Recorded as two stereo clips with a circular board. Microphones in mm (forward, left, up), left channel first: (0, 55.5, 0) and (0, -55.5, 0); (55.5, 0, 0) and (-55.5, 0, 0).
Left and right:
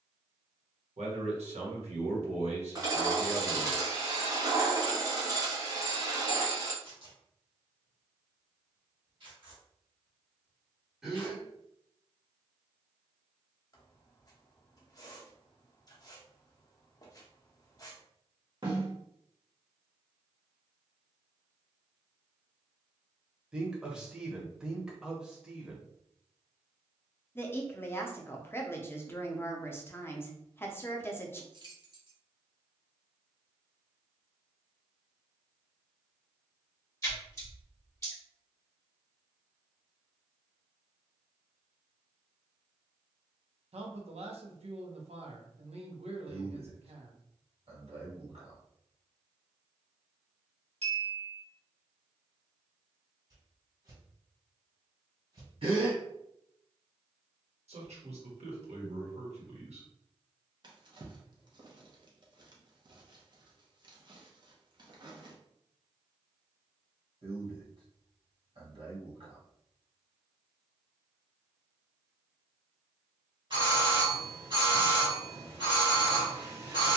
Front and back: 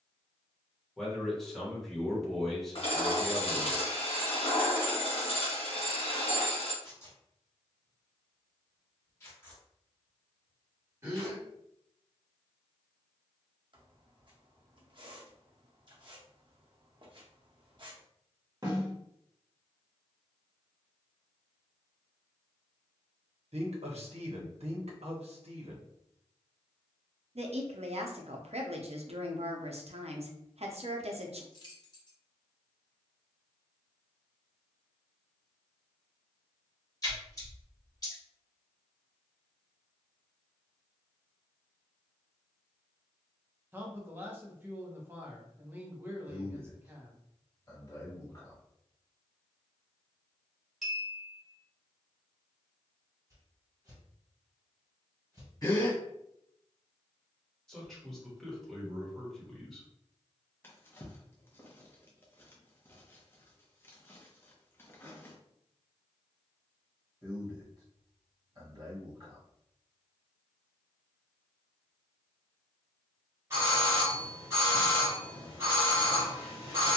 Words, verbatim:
whether it's some of your boys or the other ones. Think of Stephen. Think of Stephen. The ecclesiastical privileges during barbarous times had served as a ch- Tom put the last of the fuel in the fire and leaned wearily Do against it, the cab. And I will come. Such was the fifth labor of Hercules. Build it, and I will come.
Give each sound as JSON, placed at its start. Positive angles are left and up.
{"t": 1.0, "sound": "a man speaking", "azimuth_deg": -90, "distance_m": 1.1}
{"t": 2.8, "sound": "hammering", "azimuth_deg": -35, "distance_m": 0.9}
{"t": 6.8, "sound": "tearing paper", "azimuth_deg": -60, "distance_m": 1.5}
{"t": 11.0, "sound": "a gasp", "azimuth_deg": -165, "distance_m": 1.1}
{"t": 13.7, "sound": "a squeak", "azimuth_deg": 145, "distance_m": 0.6}
{"t": 18.6, "sound": "a snare drum", "azimuth_deg": -130, "distance_m": 1.2}
{"t": 23.5, "sound": "a man speaking", "azimuth_deg": -170, "distance_m": 0.8}
{"t": 27.4, "sound": "a woman speaking", "azimuth_deg": 160, "distance_m": 0.5}
{"t": 31.5, "sound": "keys jangling", "azimuth_deg": -45, "distance_m": 0.6}
{"t": 37.0, "sound": "a splash", "azimuth_deg": 40, "distance_m": 1.0}
{"t": 43.7, "sound": "a man speaking", "azimuth_deg": -110, "distance_m": 0.7}
{"t": 46.3, "sound": "a man speaking", "azimuth_deg": -60, "distance_m": 1.3}
{"t": 50.8, "sound": "a clink", "azimuth_deg": -90, "distance_m": 1.2}
{"t": 53.3, "sound": "a whoosh", "azimuth_deg": -130, "distance_m": 1.6}
{"t": 55.6, "sound": "a gasp", "azimuth_deg": -55, "distance_m": 1.4}
{"t": 57.7, "sound": "a man speaking", "azimuth_deg": -85, "distance_m": 1.1}
{"t": 60.6, "sound": "a drawer", "azimuth_deg": -65, "distance_m": 0.6}
{"t": 67.2, "sound": "a man speaking", "azimuth_deg": -125, "distance_m": 1.4}
{"t": 73.5, "sound": "a doorbell", "azimuth_deg": -120, "distance_m": 1.5}